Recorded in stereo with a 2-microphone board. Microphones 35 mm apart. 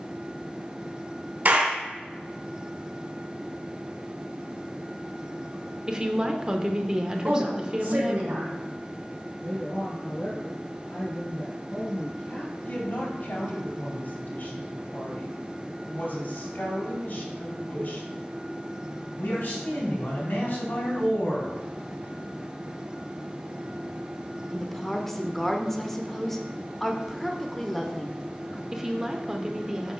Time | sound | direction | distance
1.4 | a clap | 60° right (ahead or behind) | 3 m
5.9 | a woman speaking | 20° right (ahead or behind) | 0.8 m
7.2 | a woman speaking | 60° right (ahead or behind) | 1.9 m
9.4 | a woman speaking | 45° left (ahead or behind) | 2.5 m
12.7 | a woman speaking | 55° left (ahead or behind) | 2 m
19.2 | a man speaking | 70° left (ahead or behind) | 3.5 m
24.5 | a woman speaking | 10° left (ahead or behind) | 0.9 m
28.7 | a woman speaking | 15° right (ahead or behind) | 0.7 m